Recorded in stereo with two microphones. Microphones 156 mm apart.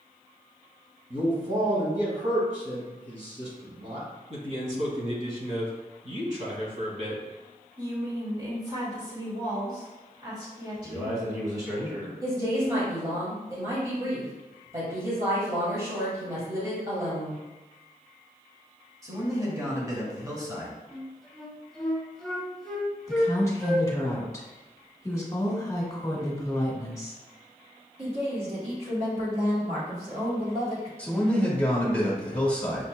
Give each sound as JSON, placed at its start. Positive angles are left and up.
{"t": 1.1, "sound": "a man speaking", "side_deg": -50, "distance_m": 1.9}
{"t": 4.3, "sound": "a man speaking", "side_deg": -55, "distance_m": 1.9}
{"t": 7.8, "sound": "a woman speaking", "side_deg": -30, "distance_m": 1.6}
{"t": 10.8, "sound": "a man speaking", "side_deg": -25, "distance_m": 1.9}
{"t": 12.2, "sound": "a woman speaking", "side_deg": -30, "distance_m": 1.4}
{"t": 19.0, "sound": "a man speaking", "side_deg": -20, "distance_m": 1.2}
{"t": 20.9, "sound": "a flute", "side_deg": 5, "distance_m": 0.8}
{"t": 23.1, "sound": "a woman speaking", "side_deg": 20, "distance_m": 1.1}
{"t": 28.0, "sound": "a woman speaking", "side_deg": -40, "distance_m": 1.8}
{"t": 31.0, "sound": "a man speaking", "side_deg": 10, "distance_m": 1.2}